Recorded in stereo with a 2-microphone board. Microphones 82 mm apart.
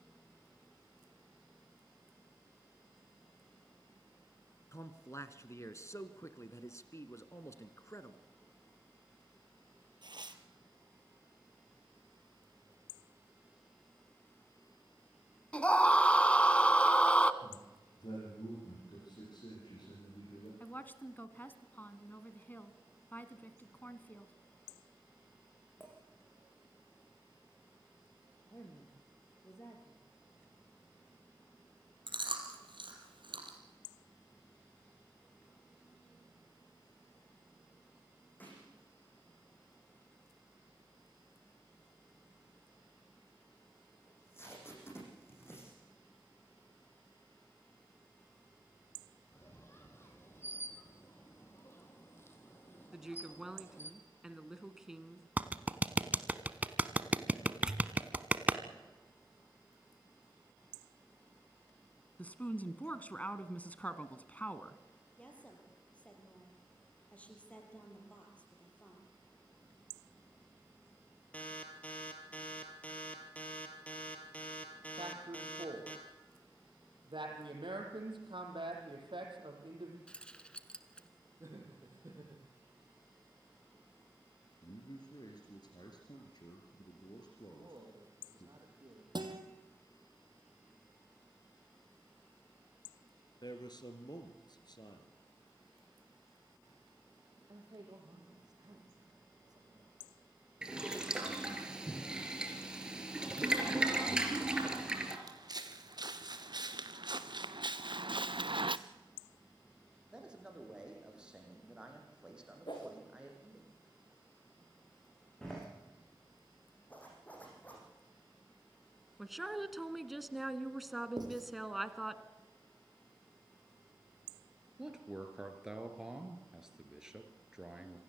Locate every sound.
4.7 s a man speaking: 40° left (ahead or behind), 1.4 m
10.0 s tearing paper: 65° right (ahead or behind), 1.6 m
15.5 s a scream: 15° left (ahead or behind), 1.0 m
17.4 s a man speaking: 60° left (ahead or behind), 7.5 m
20.6 s a woman speaking: 25° left (ahead or behind), 1.2 m
25.8 s a clink: 25° left (ahead or behind), 7 m
28.5 s a woman speaking: 35° left (ahead or behind), 3 m
32.1 s chewing: 75° right (ahead or behind), 3.5 m
38.4 s a snare drum: 20° left (ahead or behind), 9.5 m
44.1 s tape being pulled: 30° left (ahead or behind), 7.5 m
49.3 s a squeak: 30° left (ahead or behind), 2.5 m
52.9 s a woman speaking: 5° right (ahead or behind), 1.4 m
55.4 s a clap: 20° right (ahead or behind), 0.9 m
57.6 s a pop: 10° right (ahead or behind), 1.5 m
62.2 s a woman speaking: 20° left (ahead or behind), 1.1 m
65.2 s a woman speaking: 15° left (ahead or behind), 4.5 m
71.3 s an alarm: 15° left (ahead or behind), 2.5 m
75.0 s a man speaking: 75° right (ahead or behind), 5 m
80.1 s keys jangling: 10° left (ahead or behind), 1.1 m
81.4 s laughter: 35° right (ahead or behind), 4.5 m
84.6 s a man speaking: 60° left (ahead or behind), 3 m
87.6 s a man speaking: 55° right (ahead or behind), 7 m
89.2 s a guitar: 60° right (ahead or behind), 2.5 m
93.4 s a man speaking: 60° left (ahead or behind), 2.5 m
97.5 s a man speaking: 50° right (ahead or behind), 7 m
100.6 s boiling: 10° right (ahead or behind), 3 m
105.3 s footsteps: 55° right (ahead or behind), 3 m; by 108.8 s 85° right, 1.0 m
110.1 s a man speaking: 10° right (ahead or behind), 5.5 m
112.7 s a whoosh: 65° left (ahead or behind), 6.5 m
115.4 s a door slam: 10° left (ahead or behind), 8.5 m
116.9 s a zipper: 20° left (ahead or behind), 6.5 m
119.2 s a woman speaking: centre (ahead or behind), 1.3 m
121.2 s writing: 55° right (ahead or behind), 4 m
124.8 s a man speaking: 10° right (ahead or behind), 2.5 m